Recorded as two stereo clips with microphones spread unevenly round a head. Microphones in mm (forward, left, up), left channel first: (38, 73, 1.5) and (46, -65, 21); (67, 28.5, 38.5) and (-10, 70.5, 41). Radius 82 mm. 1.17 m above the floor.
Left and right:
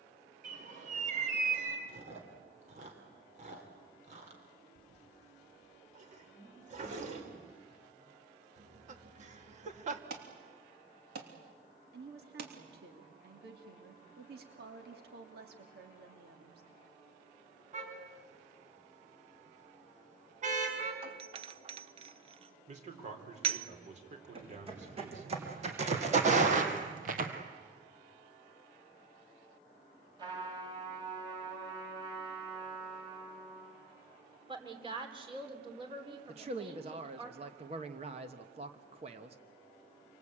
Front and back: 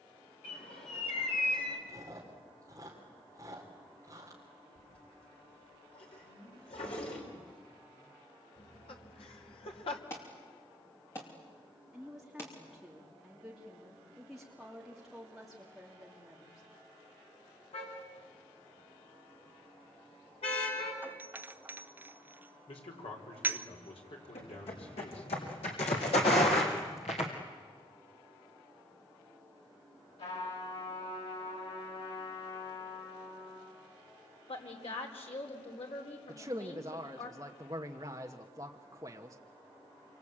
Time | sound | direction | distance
0.4 | a bird | 55° right | 4 m
1.9 | chewing | 140° right | 3 m
4.8 | a toilet flushing | 55° right | 4.5 m
6.2 | a woman speaking | 10° right | 9.5 m
8.6 | laughter | 50° right | 2.5 m
10.1 | an alarm | 95° right | 3.5 m
11.9 | a woman speaking | 120° right | 3 m
17.7 | a car horn | 55° right | 5.5 m
21.0 | a doorbell | 140° right | 0.6 m
22.7 | a man speaking | 50° right | 4.5 m
24.4 | footsteps | 40° right | 5.5 m
30.2 | a trumpet | 30° right | 9 m
34.5 | a woman speaking | 30° right | 4.5 m
36.3 | a man speaking | 145° right | 1.1 m